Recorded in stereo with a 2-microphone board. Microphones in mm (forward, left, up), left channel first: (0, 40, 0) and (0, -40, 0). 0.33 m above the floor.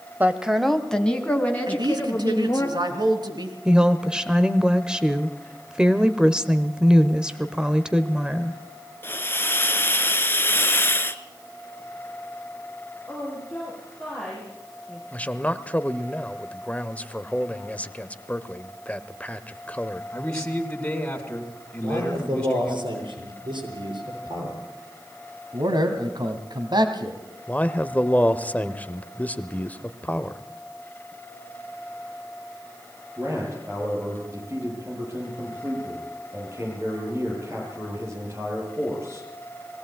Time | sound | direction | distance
0.2 | a woman speaking | 20° right (ahead or behind) | 1.1 m
1.7 | a woman speaking | 70° right (ahead or behind) | 3 m
3.6 | a woman speaking | 10° right (ahead or behind) | 0.9 m
9.0 | a hiss | 25° left (ahead or behind) | 1.0 m
13.1 | a woman speaking | centre (ahead or behind) | 7.5 m
15.1 | a man speaking | 20° left (ahead or behind) | 0.8 m
20.1 | a man speaking | 20° left (ahead or behind) | 2.5 m
21.8 | a man speaking | 80° right | 7.5 m
25.5 | a man speaking | 65° right (ahead or behind) | 1.9 m
27.5 | a man speaking | 20° left (ahead or behind) | 0.8 m
33.2 | a man speaking | 35° right (ahead or behind) | 10 m